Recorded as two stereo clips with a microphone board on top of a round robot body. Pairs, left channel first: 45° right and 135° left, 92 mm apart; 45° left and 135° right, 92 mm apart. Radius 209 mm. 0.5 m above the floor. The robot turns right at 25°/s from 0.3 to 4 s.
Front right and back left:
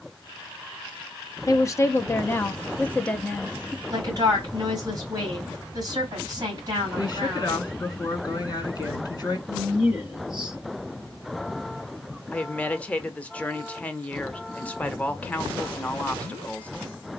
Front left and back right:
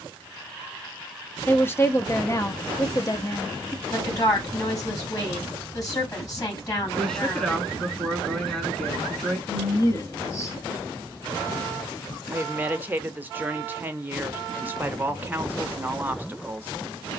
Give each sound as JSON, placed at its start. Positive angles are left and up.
{"t": 1.5, "sound": "a woman speaking", "azimuth_deg": -10, "distance_m": 1.0}
{"t": 3.9, "sound": "a woman speaking", "azimuth_deg": 90, "distance_m": 3.0}
{"t": 7.0, "sound": "a woman speaking", "azimuth_deg": -30, "distance_m": 1.6}
{"t": 9.5, "sound": "a woman speaking", "azimuth_deg": 60, "distance_m": 1.4}
{"t": 12.3, "sound": "a woman speaking", "azimuth_deg": -100, "distance_m": 1.1}